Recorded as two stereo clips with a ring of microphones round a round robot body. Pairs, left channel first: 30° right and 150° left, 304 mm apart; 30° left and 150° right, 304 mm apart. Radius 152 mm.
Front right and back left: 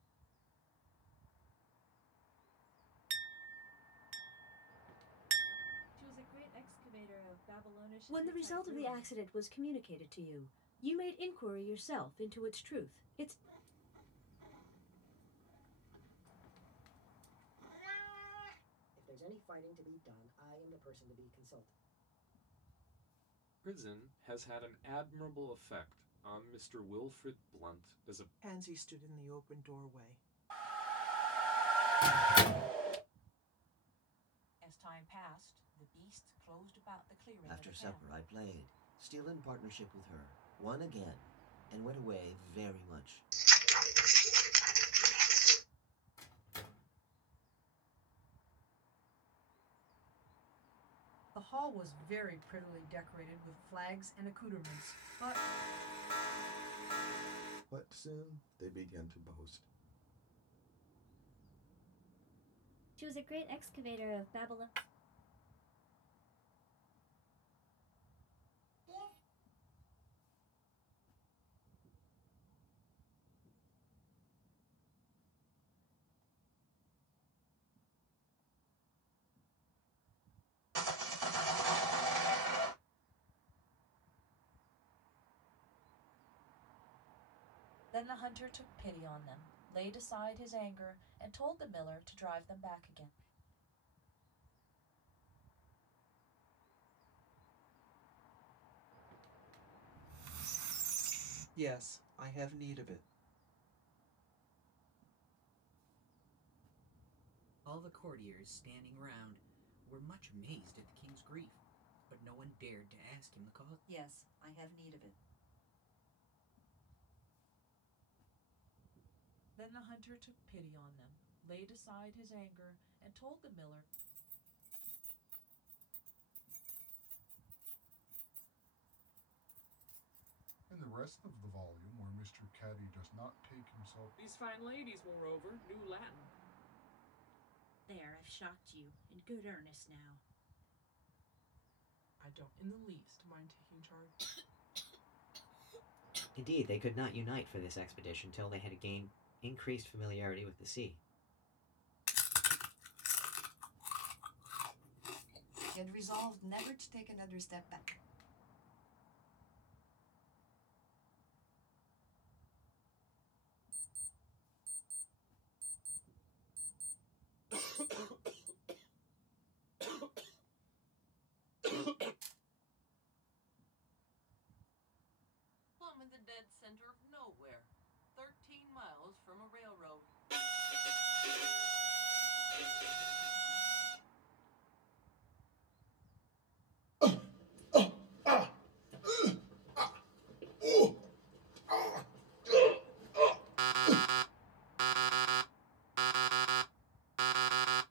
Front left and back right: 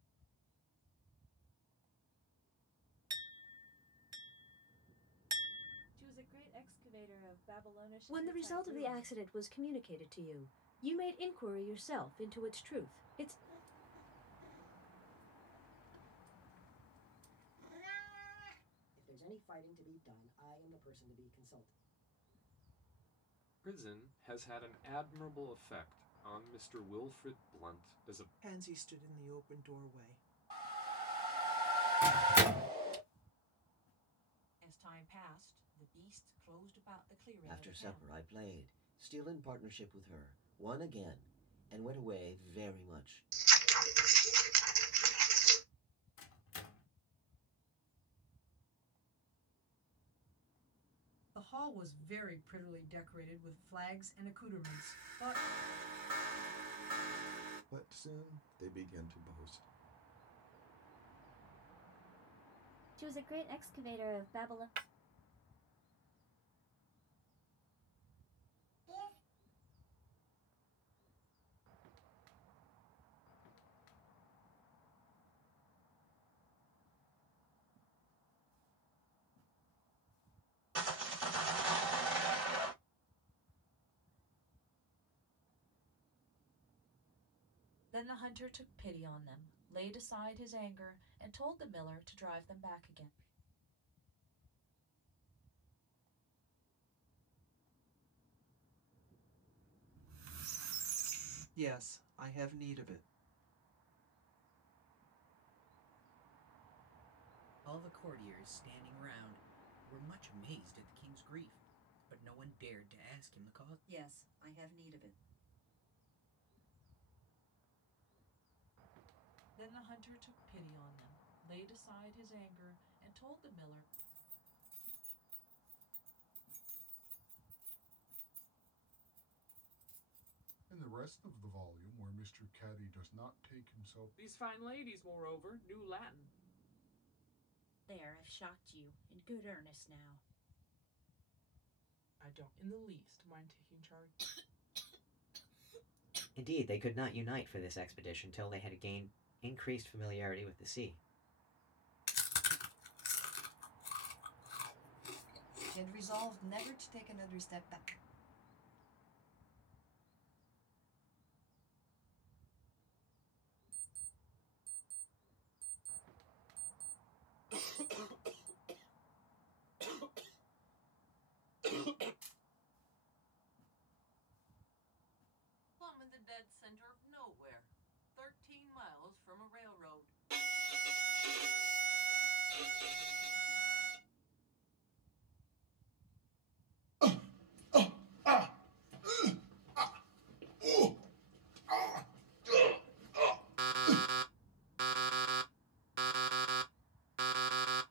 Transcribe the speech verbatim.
She was a great excavator of Babylonish... When the result of the accident was communicated to you, you made inquiry yourself into its truth. It's... If there's any fighting to be done, I am the person to be consulted. Prison has had an admirable effect on Mister Wilfrid Blunt as a... Pansy stood in the open doorway. As time passed, the beast closed about the clearing. After supper, I played, still in partnership with her, won again, and went away very much. The hall was very prettily decorated with flags and accoutrements, but... But soon they began to boast. She was a great excavator of Babylon. Then the hunter took pity on them, laid aside his anger, and told the miller to drive them back again. Yes, I have need of it. All the courtiers standing around were much amazed at the king's grief, but no one dared to ask him the cause. Yes, I have need of it. Then the hunter took pity on them, laid aside his anger, and told the miller. In the rest of the volume, where Mister Caddy does not take himself... These fine ladies, moreover, knew Latin. There, I've shocked you, in good earnest now. I don't in the least mind taking charge. Indeed, they could not unite for this expedition till they had gained increased familiarity with the sea. He had resolved never to take another step back. Plumb in the dead center of nowhere. Thirteen miles from a railroad.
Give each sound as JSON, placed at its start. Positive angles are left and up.
{"t": 3.1, "sound": "a clink", "azimuth_deg": 140, "distance_m": 0.6}
{"t": 6.0, "sound": "a woman speaking", "azimuth_deg": 150, "distance_m": 1.3}
{"t": 8.1, "sound": "a woman speaking", "azimuth_deg": -55, "distance_m": 0.8}
{"t": 13.4, "sound": "a cat meowing", "azimuth_deg": 150, "distance_m": 1.9}
{"t": 19.0, "sound": "a man speaking", "azimuth_deg": 85, "distance_m": 1.3}
{"t": 23.6, "sound": "a man speaking", "azimuth_deg": 110, "distance_m": 0.8}
{"t": 28.4, "sound": "a woman speaking", "azimuth_deg": -130, "distance_m": 0.7}
{"t": 30.5, "sound": "a whoosh", "azimuth_deg": 140, "distance_m": 1.6}
{"t": 32.0, "sound": "a microwave", "azimuth_deg": -80, "distance_m": 0.6}
{"t": 34.6, "sound": "a woman speaking", "azimuth_deg": 165, "distance_m": 2.0}
{"t": 37.5, "sound": "a man speaking", "azimuth_deg": 140, "distance_m": 1.0}
{"t": 43.3, "sound": "scissors", "azimuth_deg": 165, "distance_m": 0.6}
{"t": 46.2, "sound": "a microwave", "azimuth_deg": 45, "distance_m": 0.6}
{"t": 51.4, "sound": "a woman speaking", "azimuth_deg": 155, "distance_m": 2.0}
{"t": 54.6, "sound": "a chime", "azimuth_deg": -155, "distance_m": 2.0}
{"t": 57.7, "sound": "a man speaking", "azimuth_deg": -145, "distance_m": 0.9}
{"t": 63.0, "sound": "a woman speaking", "azimuth_deg": 150, "distance_m": 0.7}
{"t": 64.8, "sound": "breaking glass", "azimuth_deg": -150, "distance_m": 1.6}
{"t": 68.9, "sound": "a child speaking", "azimuth_deg": -165, "distance_m": 1.7}
{"t": 80.8, "sound": "sawing", "azimuth_deg": 165, "distance_m": 2.0}
{"t": 87.9, "sound": "a woman speaking", "azimuth_deg": 160, "distance_m": 2.0}
{"t": 93.2, "sound": "whispering", "azimuth_deg": -125, "distance_m": 0.9}
{"t": 100.0, "sound": "a squeak", "azimuth_deg": 160, "distance_m": 0.7}
{"t": 101.6, "sound": "a woman speaking", "azimuth_deg": -165, "distance_m": 1.2}
{"t": 107.7, "sound": "a man speaking", "azimuth_deg": -150, "distance_m": 1.8}
{"t": 113.9, "sound": "a woman speaking", "azimuth_deg": 155, "distance_m": 1.6}
{"t": 119.6, "sound": "a woman speaking", "azimuth_deg": 155, "distance_m": 2.0}
{"t": 123.9, "sound": "keys jangling", "azimuth_deg": 170, "distance_m": 1.7}
{"t": 130.7, "sound": "a man speaking", "azimuth_deg": 160, "distance_m": 2.0}
{"t": 134.2, "sound": "a woman speaking", "azimuth_deg": -5, "distance_m": 0.8}
{"t": 137.9, "sound": "a woman speaking", "azimuth_deg": 100, "distance_m": 1.2}
{"t": 142.2, "sound": "a woman speaking", "azimuth_deg": 145, "distance_m": 1.6}
{"t": 144.2, "sound": "a cough", "azimuth_deg": -155, "distance_m": 1.6}
{"t": 146.4, "sound": "a man speaking", "azimuth_deg": -5, "distance_m": 0.8}
{"t": 152.1, "sound": "chewing", "azimuth_deg": -30, "distance_m": 0.9}
{"t": 155.7, "sound": "a woman speaking", "azimuth_deg": -175, "distance_m": 1.8}
{"t": 157.9, "sound": "a finger snap", "azimuth_deg": 150, "distance_m": 1.3}
{"t": 163.7, "sound": "an alarm clock", "azimuth_deg": 145, "distance_m": 0.7}
{"t": 167.5, "sound": "a cough", "azimuth_deg": -155, "distance_m": 1.3}
{"t": 172.2, "sound": "a camera shutter", "azimuth_deg": 125, "distance_m": 0.8}
{"t": 175.8, "sound": "a woman speaking", "azimuth_deg": -155, "distance_m": 1.8}
{"t": 180.3, "sound": "a violin", "azimuth_deg": -165, "distance_m": 0.9}
{"t": 187.0, "sound": "a shout", "azimuth_deg": -145, "distance_m": 1.1}
{"t": 193.6, "sound": "an alarm clock", "azimuth_deg": 155, "distance_m": 0.7}